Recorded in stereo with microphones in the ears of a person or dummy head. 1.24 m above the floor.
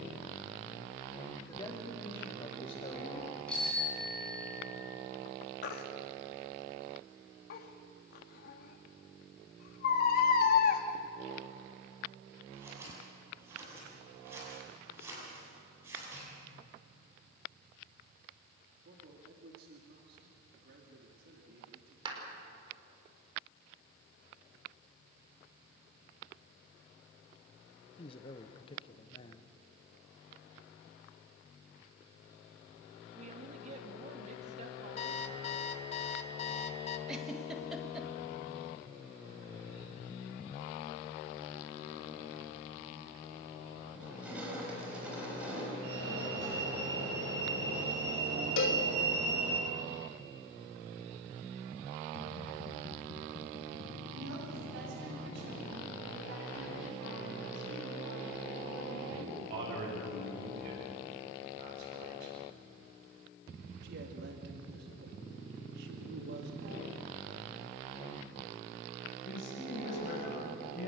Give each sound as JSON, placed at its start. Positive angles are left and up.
{"t": 1.5, "sound": "a man speaking", "side_deg": 25, "distance_m": 3.5}
{"t": 3.5, "sound": "a bicycle bell", "side_deg": 5, "distance_m": 8.0}
{"t": 5.6, "sound": "a baby crying", "side_deg": 65, "distance_m": 1.4}
{"t": 12.5, "sound": "scissors", "side_deg": -20, "distance_m": 8.5}
{"t": 18.9, "sound": "a man speaking", "side_deg": -70, "distance_m": 2.5}
{"t": 22.1, "sound": "a clap", "side_deg": -35, "distance_m": 4.0}
{"t": 28.0, "sound": "a man speaking", "side_deg": 25, "distance_m": 0.8}
{"t": 33.1, "sound": "a woman speaking", "side_deg": -35, "distance_m": 2.5}
{"t": 35.0, "sound": "an alarm clock", "side_deg": 40, "distance_m": 1.4}
{"t": 37.1, "sound": "a giggle", "side_deg": -5, "distance_m": 1.6}
{"t": 43.9, "sound": "crushing", "side_deg": -10, "distance_m": 6.0}
{"t": 45.8, "sound": "a fire alarm", "side_deg": -75, "distance_m": 8.0}
{"t": 48.6, "sound": "a cowbell", "side_deg": 75, "distance_m": 1.8}
{"t": 54.1, "sound": "a woman speaking", "side_deg": -80, "distance_m": 8.5}
{"t": 59.1, "sound": "a man speaking", "side_deg": -75, "distance_m": 8.0}
{"t": 63.8, "sound": "a man speaking", "side_deg": -60, "distance_m": 2.5}
{"t": 69.2, "sound": "a man speaking", "side_deg": 70, "distance_m": 7.0}